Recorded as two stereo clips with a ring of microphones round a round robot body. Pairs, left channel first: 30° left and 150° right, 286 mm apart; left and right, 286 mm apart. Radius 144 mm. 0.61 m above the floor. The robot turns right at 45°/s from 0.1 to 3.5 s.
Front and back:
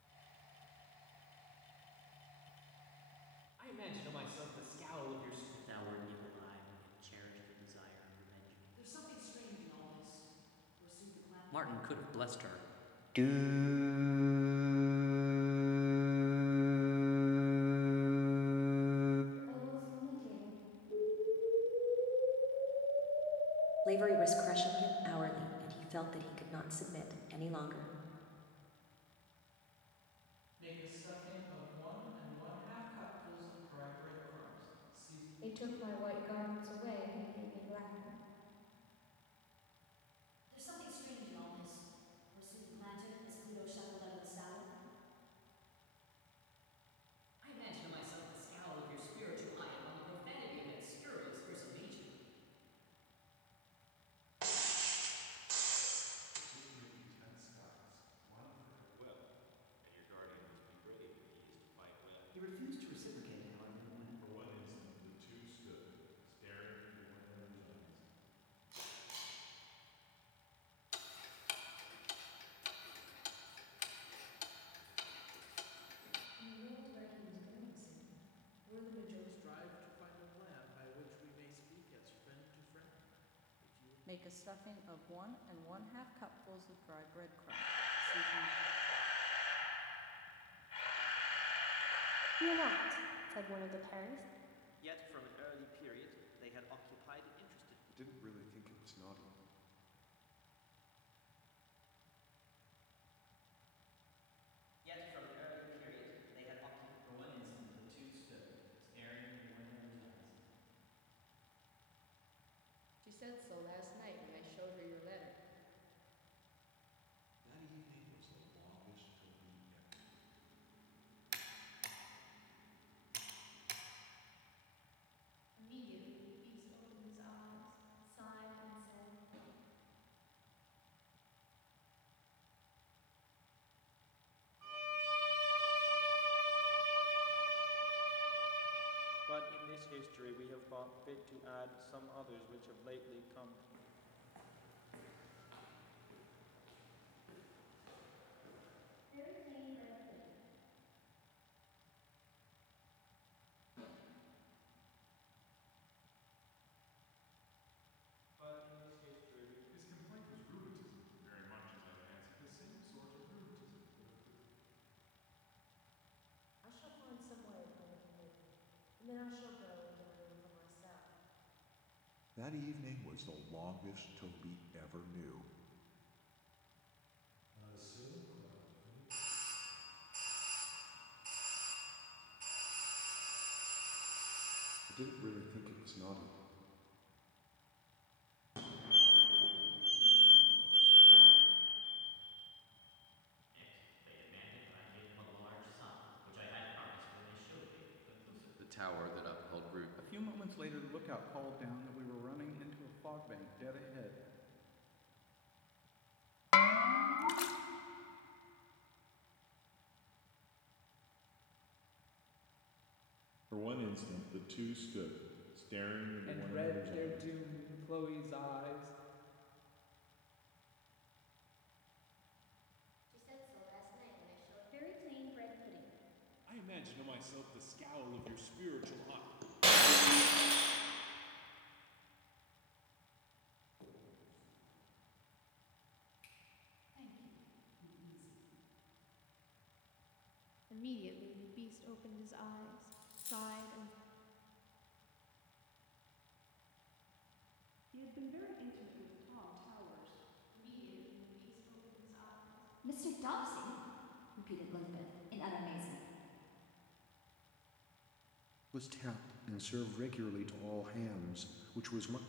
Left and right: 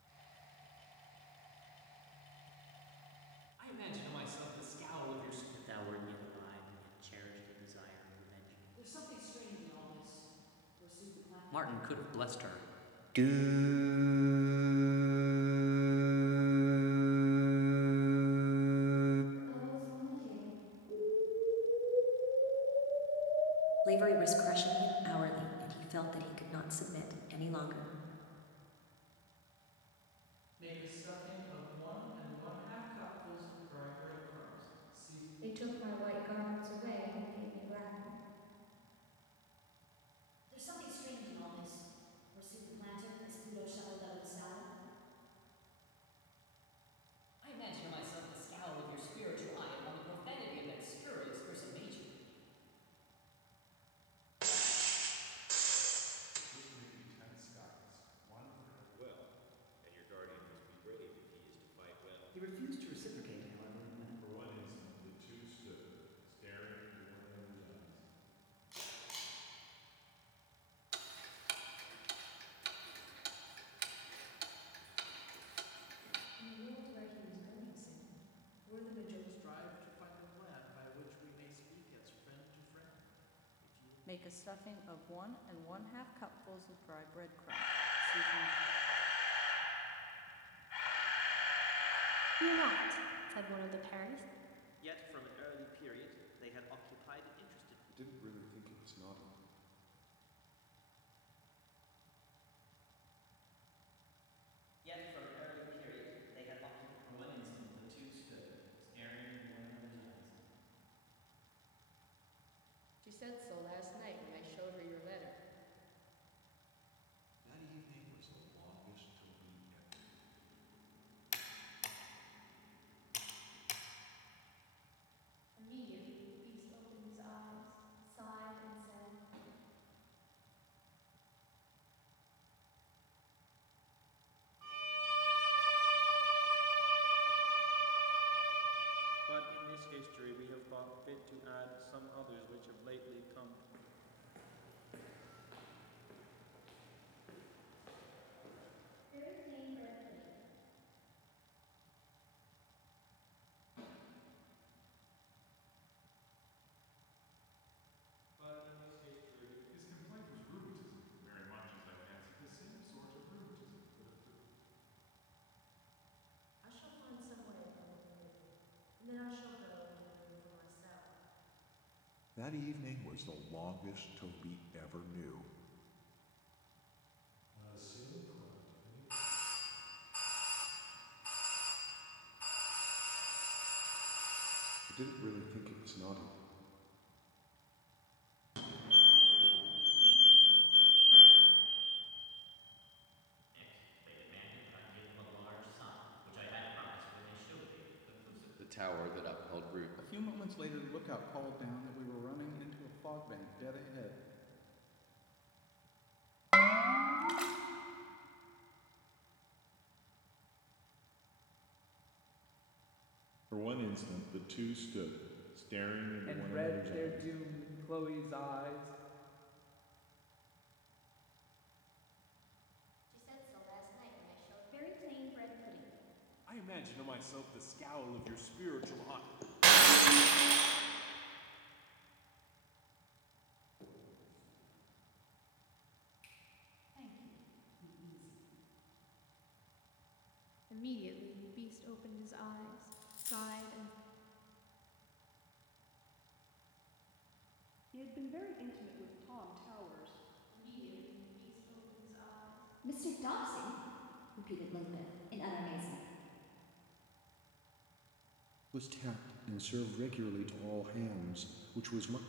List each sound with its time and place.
3.6 s a man speaking: 65° right, 2.5 m
5.5 s a man speaking: 125° right, 1.4 m
8.8 s a woman speaking: 15° left, 2.5 m
11.5 s a man speaking: 65° left, 0.9 m
13.2 s singing: 65° right, 0.6 m
19.3 s a woman speaking: 130° left, 2.5 m
20.9 s an explosion: 170° left, 4 m
23.9 s a woman speaking: 115° left, 1.2 m
30.6 s a woman speaking: 150° right, 5.5 m
35.4 s a woman speaking: 40° right, 3 m
40.5 s a woman speaking: 155° right, 4 m
47.4 s a man speaking: 160° left, 3 m
54.4 s breaking glass: 135° right, 1.3 m
56.5 s a man speaking: 175° left, 3.5 m
59.0 s a man speaking: 140° right, 1.7 m
62.3 s a man speaking: 140° right, 1.7 m
64.2 s a man speaking: 40° left, 2 m
68.7 s a camera shutter: straight behind, 4 m
70.9 s ticking: 35° right, 0.7 m
76.4 s a woman speaking: 150° left, 3 m
79.3 s a man speaking: 80° left, 1.5 m
84.1 s a woman speaking: 155° left, 0.6 m
87.5 s a camera shutter: 100° left, 1.6 m
92.4 s a woman speaking: 75° right, 0.8 m
94.8 s a man speaking: 55° left, 1.1 m
97.9 s a man speaking: 65° right, 1.1 m
104.8 s a man speaking: 20° left, 4 m
107.0 s a man speaking: 125° right, 4.5 m
113.0 s a woman speaking: 120° right, 1.1 m
117.4 s a man speaking: 110° right, 1.9 m
119.9 s typing on a keyboard: 155° left, 0.8 m
125.6 s a woman speaking: 10° right, 3 m
129.3 s a snare drum: 105° right, 2.5 m
134.6 s a violin: 120° right, 4 m
139.3 s a man speaking: 60° right, 0.9 m
143.7 s footsteps: 135° right, 1.9 m; by 149.0 s 170° left, 4.5 m
149.1 s a woman speaking: 150° right, 4.5 m
153.8 s a snare drum: 110° left, 5.5 m
158.4 s a man speaking: 160° right, 5 m
159.7 s a man speaking: 65° left, 4 m
166.6 s a woman speaking: 45° right, 2.5 m
172.4 s a man speaking: 150° left, 0.6 m
177.5 s a man speaking: 155° left, 5 m
179.1 s a doorbell: 170° left, 1.1 m
184.9 s a man speaking: 110° right, 0.8 m
188.6 s a fire alarm: 70° right, 2.5 m
193.5 s a man speaking: 120° right, 3.5 m
198.6 s a man speaking: 140° right, 0.8 m
200.0 s a man speaking: 135° left, 0.9 m
206.5 s a bell: 5° right, 0.6 m
213.5 s a man speaking: 115° right, 0.6 m
216.3 s a woman speaking: 15° left, 0.7 m
223.1 s a woman speaking: 100° right, 2 m
224.7 s a woman speaking: 80° left, 1.6 m
226.5 s a man speaking: 165° left, 0.9 m
228.2 s footsteps: 120° left, 0.8 m; by 229.5 s 170° left, 1.7 m
229.6 s breaking glass: 80° right, 1.1 m
233.8 s a finger snap: 30° left, 3.5 m
236.9 s a woman speaking: straight ahead, 3.5 m
240.7 s a woman speaking: 70° left, 0.6 m
242.9 s a dropped coin: 100° left, 1.7 m
247.9 s a woman speaking: 175° right, 1.0 m
250.5 s a woman speaking: 35° left, 5 m
252.8 s a woman speaking: 35° left, 1.1 m
258.7 s a man speaking: 60° right, 0.6 m